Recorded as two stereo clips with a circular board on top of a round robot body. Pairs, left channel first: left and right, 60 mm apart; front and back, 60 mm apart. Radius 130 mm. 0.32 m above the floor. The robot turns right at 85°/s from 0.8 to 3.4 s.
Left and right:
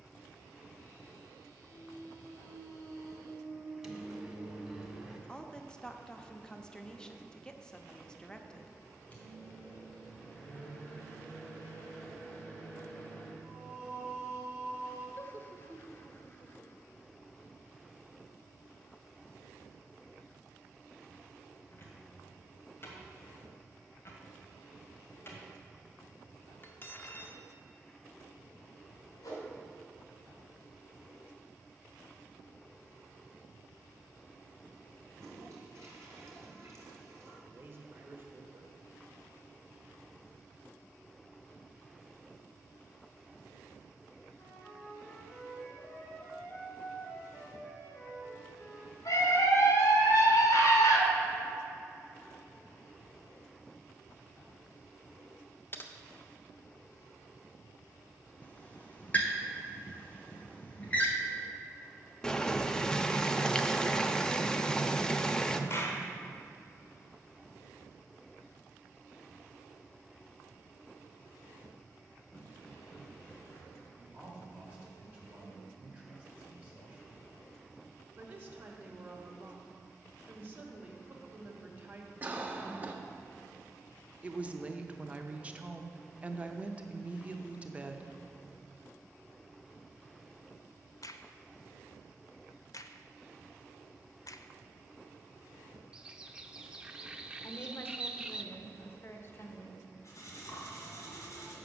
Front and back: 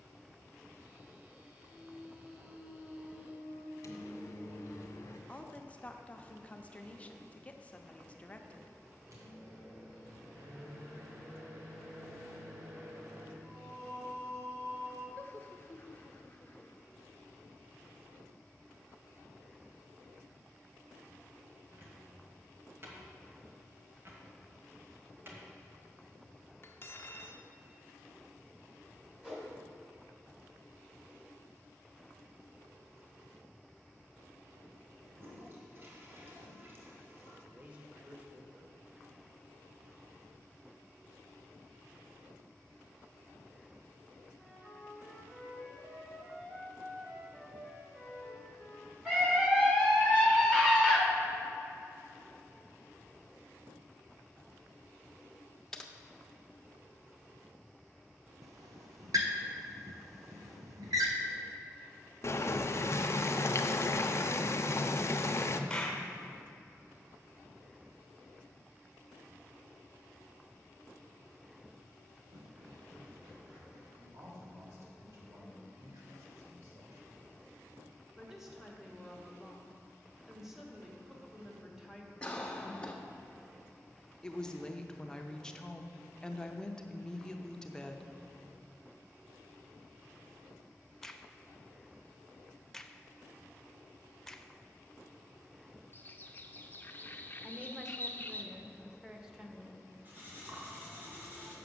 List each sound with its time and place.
1.6 s a clunk: 70° left, 2.5 m; by 4.8 s 135° right, 2.5 m
3.8 s a microwave: 10° right, 1.3 m
5.3 s a woman speaking: 30° left, 0.9 m
9.1 s a microwave: 155° left, 2.5 m
13.4 s singing: 155° right, 2.5 m
15.2 s laughter: 55° left, 1.2 m
21.7 s a cupboard door: 135° left, 1.8 m
26.6 s cutlery clinking: 45° left, 0.9 m
29.2 s a whoosh: 105° left, 3.5 m
35.1 s a toilet flushing: 130° right, 2.5 m
37.5 s a man speaking: 120° right, 1.5 m
44.4 s a flute: 135° left, 3 m
49.0 s a scream: 100° left, 3 m
55.7 s typing on a keyboard: 75° left, 1.0 m
58.4 s a squeak: 155° left, 1.0 m
62.2 s boiling: 15° left, 0.7 m
65.7 s a clap: 75° left, 1.6 m
72.3 s footsteps: 175° left, 3 m; by 73.9 s 145° left, 4 m
74.0 s a man speaking: 160° right, 3 m
78.2 s a woman speaking: 105° right, 1.6 m
82.2 s a cough: 55° right, 1.5 m
84.2 s a woman speaking: 60° right, 0.9 m
91.0 s a crack: 80° left, 0.5 m
95.9 s a bird: 25° right, 0.8 m
97.4 s a woman speaking: 110° left, 1.2 m
100.0 s cutlery clinking: 125° left, 2.5 m